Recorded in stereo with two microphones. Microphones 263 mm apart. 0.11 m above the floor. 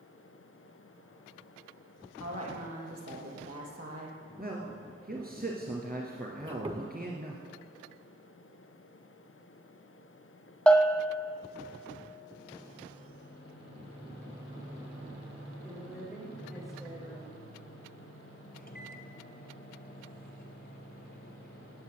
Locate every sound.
2.2 s a woman speaking: 65° right (ahead or behind), 3.5 m
4.4 s a man speaking: 35° right (ahead or behind), 1.9 m
6.4 s a squeak: 20° right (ahead or behind), 1.6 m
10.7 s a bell: 5° left (ahead or behind), 1.6 m
15.6 s a woman speaking: centre (ahead or behind), 6 m
18.6 s a microwave: 40° left (ahead or behind), 1.6 m